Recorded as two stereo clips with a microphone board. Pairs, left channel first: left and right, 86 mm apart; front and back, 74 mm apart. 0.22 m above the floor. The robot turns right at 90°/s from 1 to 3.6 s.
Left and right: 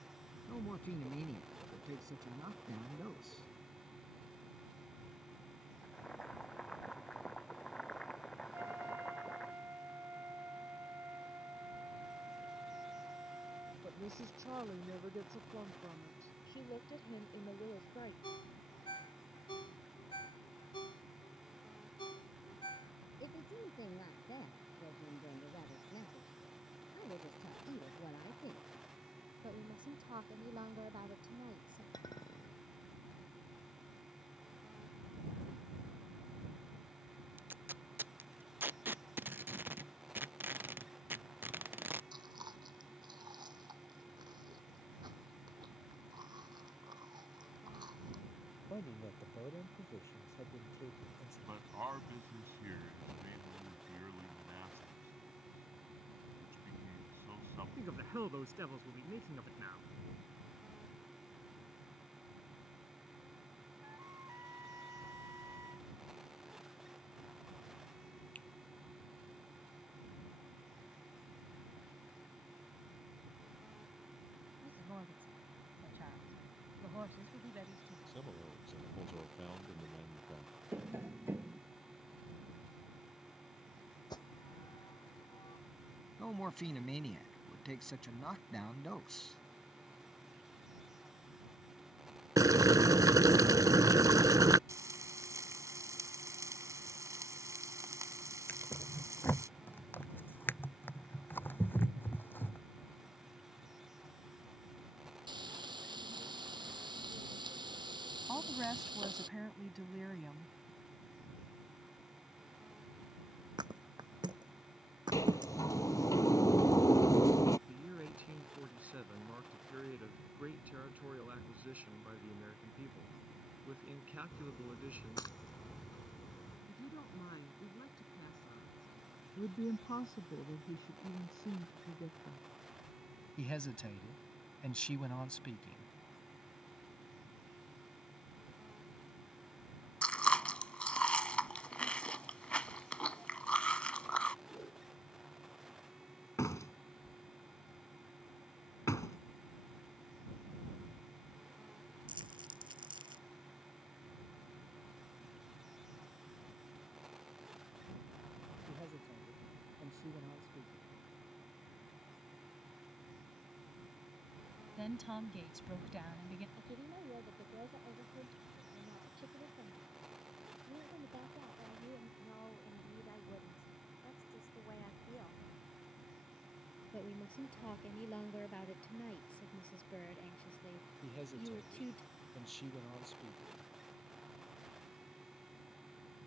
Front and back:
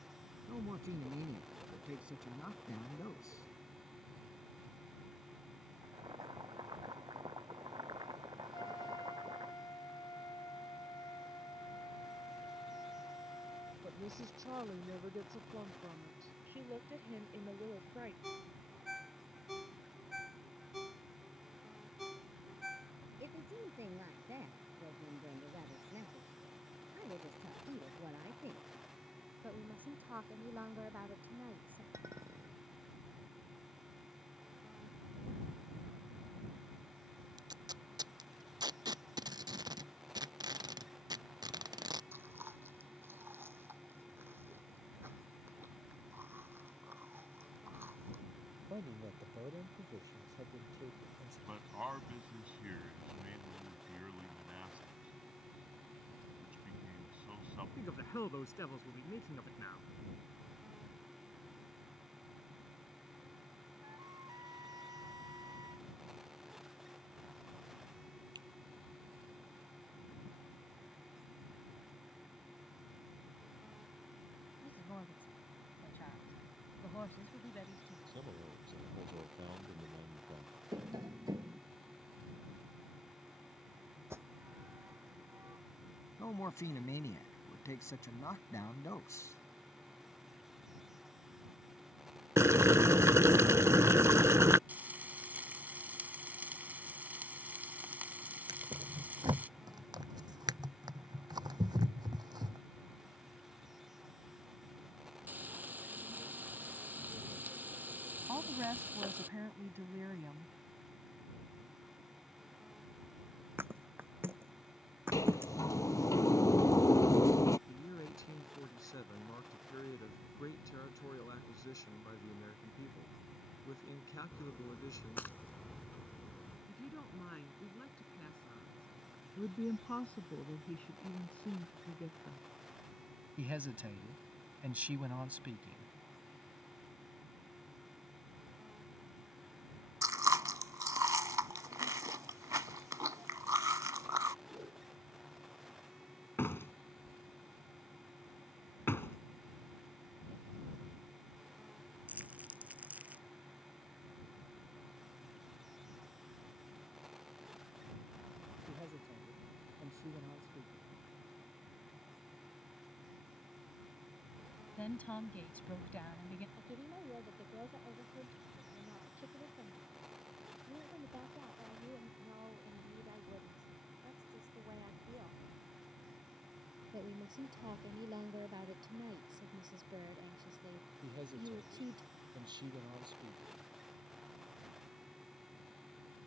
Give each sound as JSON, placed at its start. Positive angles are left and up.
{"t": 0.5, "sound": "a man speaking", "azimuth_deg": 155}
{"t": 5.8, "sound": "boiling", "azimuth_deg": 170}
{"t": 8.5, "sound": "a trumpet", "azimuth_deg": -30}
{"t": 13.8, "sound": "a woman speaking", "azimuth_deg": -140}
{"t": 16.5, "sound": "a woman speaking", "azimuth_deg": 120}
{"t": 18.2, "sound": "a ringtone", "azimuth_deg": 95}
{"t": 23.2, "sound": "a woman speaking", "azimuth_deg": 125}
{"t": 29.4, "sound": "a woman speaking", "azimuth_deg": -115}
{"t": 31.9, "sound": "a clink", "azimuth_deg": 130}
{"t": 37.4, "sound": "tape being pulled", "azimuth_deg": -155}
{"t": 42.1, "sound": "chewing", "azimuth_deg": -120}
{"t": 48.7, "sound": "a man speaking", "azimuth_deg": 145}
{"t": 51.5, "sound": "a man speaking", "azimuth_deg": -120}
{"t": 57.8, "sound": "a man speaking", "azimuth_deg": -40}
{"t": 63.8, "sound": "a trumpet", "azimuth_deg": -145}
{"t": 68.3, "sound": "a finger snap", "azimuth_deg": 165}
{"t": 74.6, "sound": "a woman speaking", "azimuth_deg": -40}
{"t": 78.1, "sound": "a man speaking", "azimuth_deg": 180}
{"t": 80.7, "sound": "tapping", "azimuth_deg": -150}
{"t": 84.1, "sound": "an alarm", "azimuth_deg": 125}
{"t": 86.2, "sound": "a man speaking", "azimuth_deg": 5}
{"t": 92.4, "sound": "boiling", "azimuth_deg": -130}
{"t": 94.7, "sound": "frying", "azimuth_deg": -120}
{"t": 98.5, "sound": "a drawer", "azimuth_deg": 155}
{"t": 105.3, "sound": "frying", "azimuth_deg": -115}
{"t": 108.3, "sound": "a woman speaking", "azimuth_deg": 180}
{"t": 113.6, "sound": "a thud", "azimuth_deg": -120}
{"t": 115.1, "sound": "a sliding door", "azimuth_deg": 40}
{"t": 117.7, "sound": "a man speaking", "azimuth_deg": -20}
{"t": 124.3, "sound": "a splash", "azimuth_deg": 60}
{"t": 126.7, "sound": "a woman speaking", "azimuth_deg": 75}
{"t": 129.4, "sound": "a woman speaking", "azimuth_deg": 70}
{"t": 133.4, "sound": "a man speaking", "azimuth_deg": 150}
{"t": 140.0, "sound": "chewing", "azimuth_deg": 160}
{"t": 144.5, "sound": "a whoosh", "azimuth_deg": 140}
{"t": 146.4, "sound": "a door slam", "azimuth_deg": 50}
{"t": 152.1, "sound": "crumpling", "azimuth_deg": -110}
{"t": 158.7, "sound": "a man speaking", "azimuth_deg": -135}
{"t": 164.8, "sound": "a woman speaking", "azimuth_deg": -5}
{"t": 166.6, "sound": "a woman speaking", "azimuth_deg": -110}
{"t": 172.2, "sound": "a woman speaking", "azimuth_deg": 150}
{"t": 176.9, "sound": "a woman speaking", "azimuth_deg": 165}
{"t": 181.0, "sound": "a man speaking", "azimuth_deg": 180}